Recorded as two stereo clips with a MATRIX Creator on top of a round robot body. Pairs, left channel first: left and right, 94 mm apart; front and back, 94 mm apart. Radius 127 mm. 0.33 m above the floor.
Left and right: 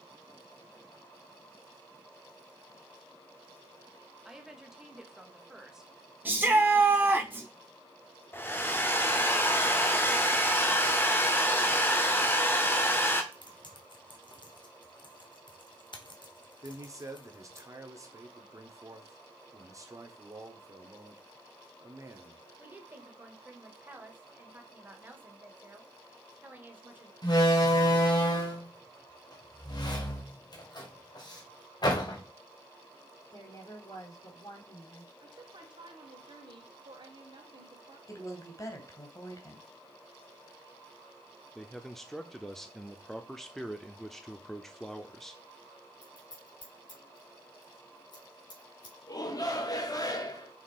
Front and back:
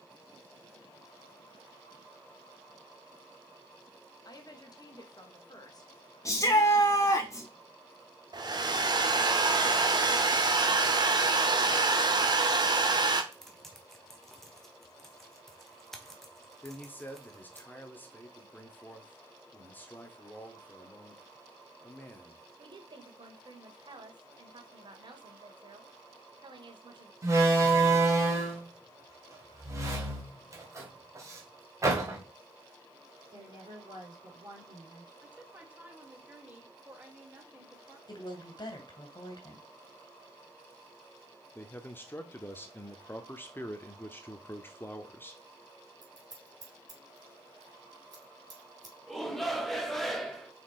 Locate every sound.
4.2 s a woman speaking: 10° right, 1.8 m
6.2 s a shout: 30° right, 1.1 m
8.3 s a hair dryer: 150° left, 1.3 m
13.3 s typing on a keyboard: 85° left, 1.5 m
16.6 s a man speaking: 60° right, 1.6 m
22.6 s a woman speaking: 155° right, 1.7 m
27.2 s a door slam: 125° left, 2 m
33.3 s a woman speaking: 125° left, 4 m
35.2 s a woman speaking: 110° right, 1.9 m
38.1 s a woman speaking: 35° left, 2 m
41.5 s a man speaking: 10° left, 1.0 m
46.0 s scissors: 130° left, 4 m
49.1 s a shout: 85° left, 1.7 m